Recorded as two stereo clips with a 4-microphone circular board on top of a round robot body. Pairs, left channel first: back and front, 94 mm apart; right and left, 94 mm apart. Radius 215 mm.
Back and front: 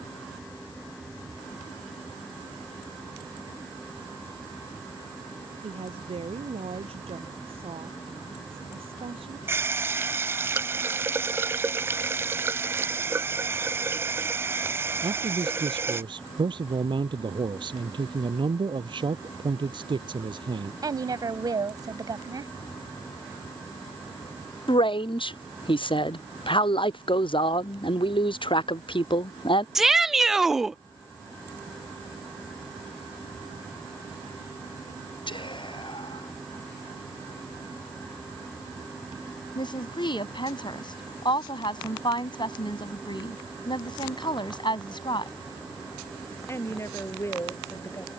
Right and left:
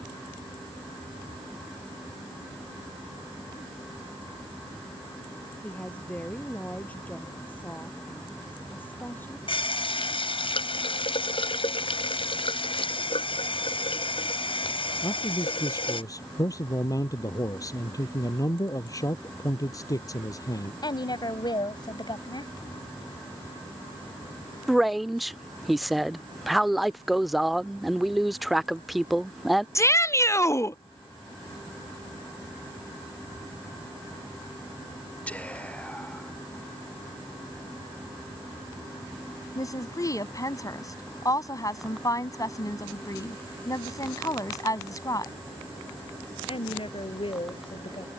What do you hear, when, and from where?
5.6 s a woman speaking: 15° right; by 9.4 s 20° right
9.5 s a running tap: 65° right
15.0 s a man speaking: 35° right
20.8 s a woman speaking: 50° right
24.7 s a man speaking: straight behind
29.8 s a shout: 85° right
35.3 s whispering: 165° right
39.5 s a woman speaking: 145° right
46.5 s a woman speaking: 120° right